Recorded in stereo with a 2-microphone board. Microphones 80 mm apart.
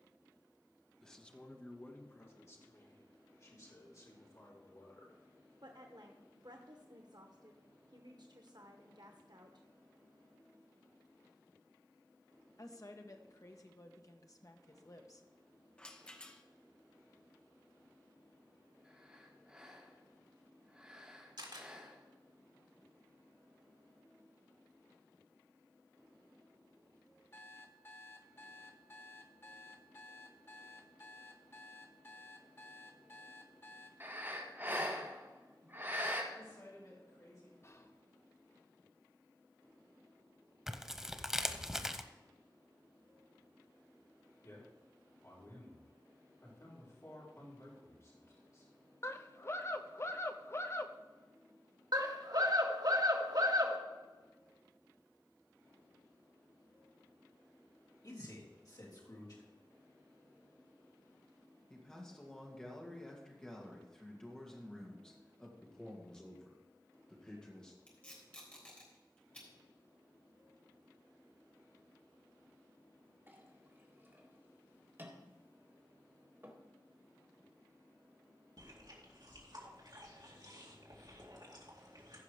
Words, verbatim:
This is one of your wedding presents to me, she said, signifying the letter. But at length, breathless and exhausted, he reached her side and gasped out. At sight of it, the crazy boy began to smack his lips. Yet, I win. I found a far unlikely sentence. Is it? Said Scrooge. He passed along gallery after gallery, through doors and rooms. Up the poem was over. The patroness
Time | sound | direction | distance
1.0 | a man speaking | 5° left (ahead or behind) | 1.1 m
5.6 | a woman speaking | 65° right (ahead or behind) | 0.9 m
12.6 | a woman speaking | 45° left (ahead or behind) | 1.1 m
15.8 | a rattle | 15° left (ahead or behind) | 0.9 m
18.8 | breathing | 10° right (ahead or behind) | 1.9 m
21.4 | a camera shutter | 70° right (ahead or behind) | 2 m
27.3 | an alarm clock | 30° left (ahead or behind) | 1.1 m
34.0 | breathing | 25° right (ahead or behind) | 1.7 m
36.3 | a woman speaking | 50° left (ahead or behind) | 4 m
37.6 | whispering | 35° left (ahead or behind) | 0.5 m
40.7 | tearing paper | 5° right (ahead or behind) | 0.7 m
44.4 | a man speaking | 45° left (ahead or behind) | 5.5 m
49.0 | a scream | 35° left (ahead or behind) | 0.7 m
51.9 | a scream | 65° right (ahead or behind) | 2 m
58.0 | a man speaking | 55° left (ahead or behind) | 3.5 m
61.7 | a man speaking | 10° left (ahead or behind) | 2 m
65.6 | a man speaking | 10° left (ahead or behind) | 1.6 m
67.9 | tape being pulled | 15° left (ahead or behind) | 3.5 m
73.3 | a clink | 25° right (ahead or behind) | 1.9 m
78.6 | chewing | 60° right (ahead or behind) | 2 m